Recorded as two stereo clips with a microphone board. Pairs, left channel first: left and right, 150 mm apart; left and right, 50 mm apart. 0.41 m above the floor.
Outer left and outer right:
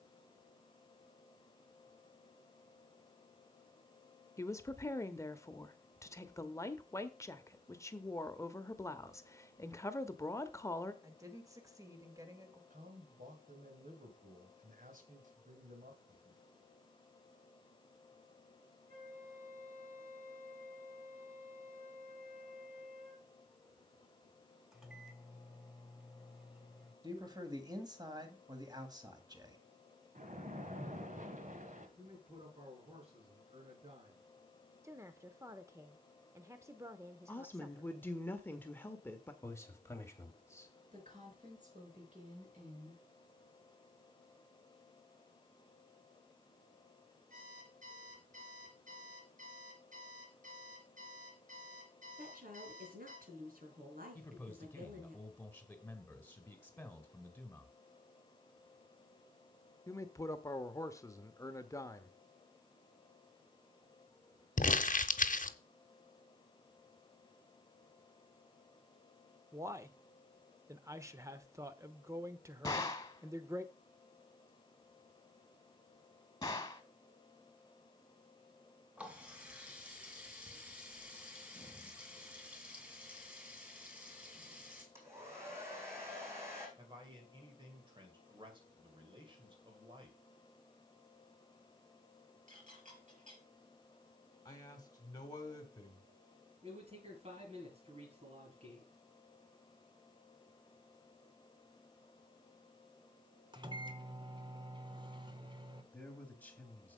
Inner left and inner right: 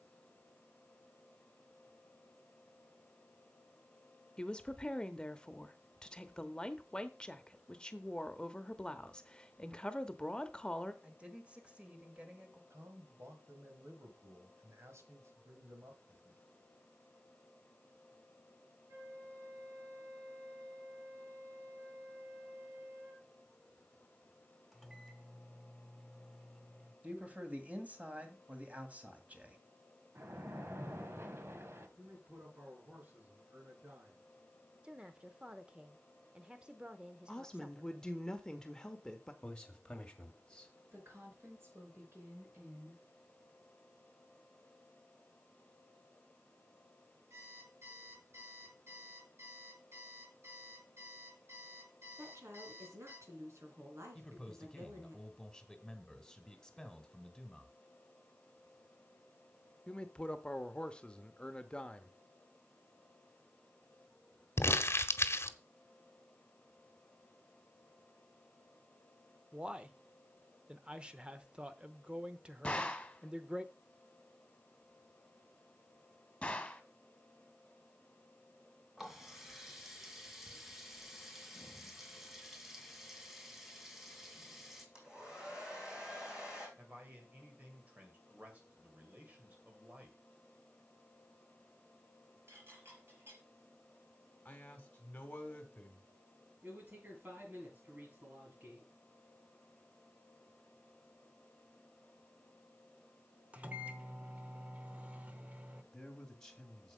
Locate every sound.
4.4 s a woman speaking: 20° left (ahead or behind), 0.9 m
11.0 s a woman speaking: 20° right (ahead or behind), 1.8 m
12.7 s a man speaking: 65° right (ahead or behind), 2 m
18.9 s a flute: 75° right (ahead or behind), 7 m
24.7 s a microwave: 5° right (ahead or behind), 1.9 m
27.0 s a man speaking: 25° right (ahead or behind), 2 m
30.1 s a splash: 60° right (ahead or behind), 1.3 m
32.0 s a man speaking: 40° right (ahead or behind), 5 m
34.8 s a woman speaking: 20° right (ahead or behind), 0.8 m
37.3 s a woman speaking: 15° left (ahead or behind), 1.2 m
39.4 s a man speaking: 20° left (ahead or behind), 1.7 m
40.9 s a woman speaking: 55° right (ahead or behind), 5 m
47.3 s an alarm clock: 60° right (ahead or behind), 5 m
52.2 s a woman speaking: 75° right (ahead or behind), 3.5 m
54.1 s a man speaking: 10° left (ahead or behind), 1.9 m
59.9 s a man speaking: 20° left (ahead or behind), 0.9 m
64.6 s crumpling: 60° left (ahead or behind), 0.8 m
69.5 s a man speaking: 20° right (ahead or behind), 0.8 m
72.6 s a gunshot: 25° left (ahead or behind), 1.4 m
79.0 s a running tap: 10° right (ahead or behind), 2.5 m
85.0 s a hair dryer: 20° right (ahead or behind), 4 m
86.8 s a man speaking: 35° right (ahead or behind), 2 m
92.5 s dishes clattering: 55° right (ahead or behind), 5.5 m
94.5 s a man speaking: 25° left (ahead or behind), 2 m
96.6 s a man speaking: 40° right (ahead or behind), 6.5 m
103.5 s a microwave: 30° right (ahead or behind), 0.9 m
105.9 s a man speaking: 10° left (ahead or behind), 2.0 m